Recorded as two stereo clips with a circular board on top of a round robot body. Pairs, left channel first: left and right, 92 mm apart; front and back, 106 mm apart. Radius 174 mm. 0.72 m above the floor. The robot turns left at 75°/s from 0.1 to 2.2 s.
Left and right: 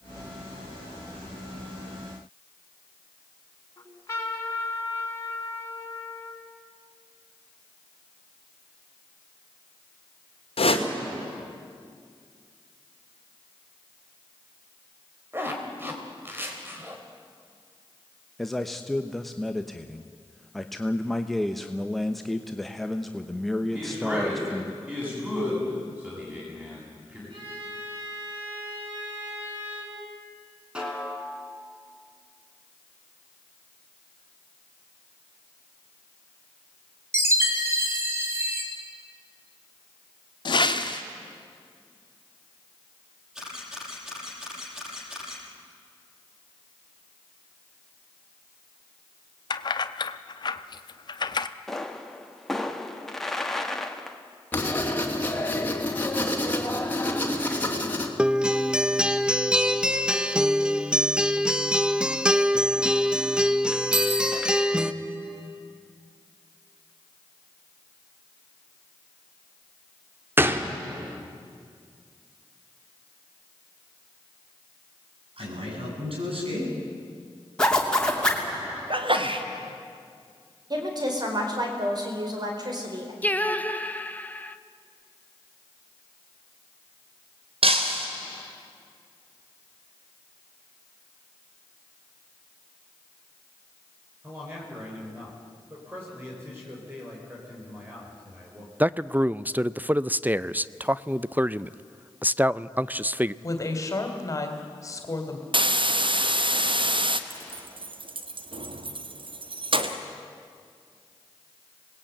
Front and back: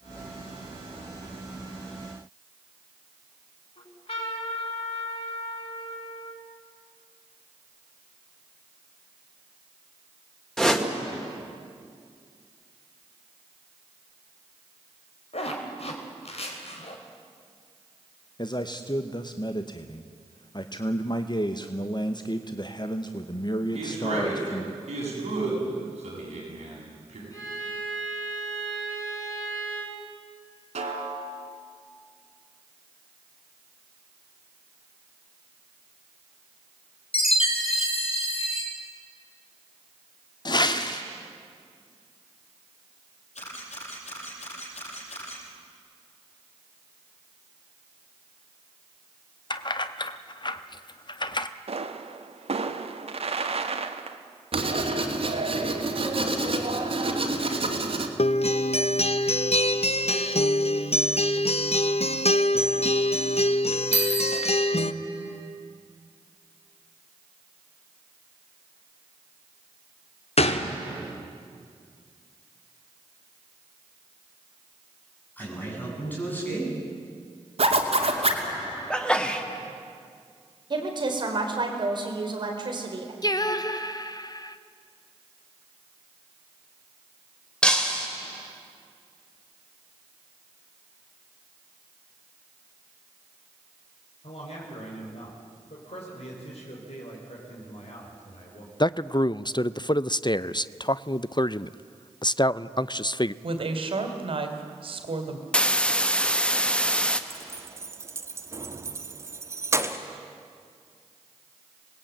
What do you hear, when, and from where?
3.8 s a trumpet: 30° left, 6 m
10.6 s a whoosh: 85° left, 2.0 m
15.3 s a zipper: 25° right, 3.5 m
18.4 s a man speaking: straight ahead, 1.2 m
23.7 s a man speaking: 165° right, 8.5 m
27.3 s a violin: 60° right, 7.5 m
30.8 s a snare drum: 170° right, 3 m
37.1 s a chime: 30° right, 3.5 m
40.5 s a whoosh: 50° left, 0.6 m
43.4 s a camera shutter: 10° right, 6.5 m
49.5 s keys jangling: 45° left, 0.7 m
51.7 s a pop: 175° left, 1.7 m
54.5 s writing: 160° left, 2.5 m
58.2 s a guitar: 10° right, 0.8 m
63.9 s a bicycle bell: 105° right, 3 m
70.4 s a gunshot: 25° right, 1.3 m
75.4 s a man speaking: 75° right, 8.5 m
77.6 s a zipper: 170° left, 3 m
78.9 s a sneeze: 80° right, 2.5 m
80.7 s a woman speaking: 135° right, 4.5 m
83.2 s singing: 25° left, 1.2 m
87.6 s breaking glass: 80° right, 2.5 m
94.2 s a man speaking: 25° right, 4.5 m
98.8 s a man speaking: 25° right, 0.6 m
103.4 s a woman speaking: 145° left, 2.5 m
105.5 s a hiss: 80° right, 1.2 m
107.3 s keys jangling: 115° right, 1.2 m